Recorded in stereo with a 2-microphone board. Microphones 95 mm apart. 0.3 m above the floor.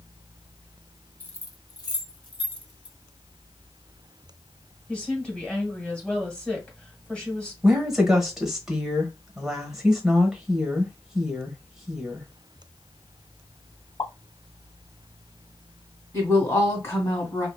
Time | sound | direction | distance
1.2 | keys jangling | 20° left (ahead or behind) | 0.7 m
4.9 | a woman speaking | 10° left (ahead or behind) | 1.8 m
7.6 | a woman speaking | 5° right (ahead or behind) | 1.1 m
14.0 | a pop | 55° left (ahead or behind) | 0.7 m
16.1 | a woman speaking | 30° left (ahead or behind) | 2.0 m